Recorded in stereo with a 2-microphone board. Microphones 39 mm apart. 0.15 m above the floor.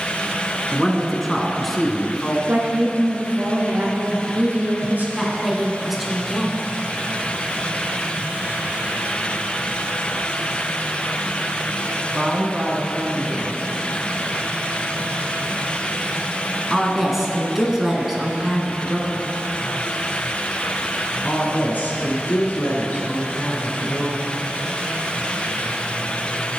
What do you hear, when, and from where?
0.7 s a man speaking: 5° left (ahead or behind), 1.4 m
2.5 s a woman speaking: 50° right (ahead or behind), 2 m
5.2 s a woman speaking: 5° right (ahead or behind), 1.9 m
12.1 s a woman speaking: 15° right (ahead or behind), 1.2 m
16.7 s a woman speaking: 5° right (ahead or behind), 1.6 m
21.2 s a woman speaking: 50° left (ahead or behind), 1.9 m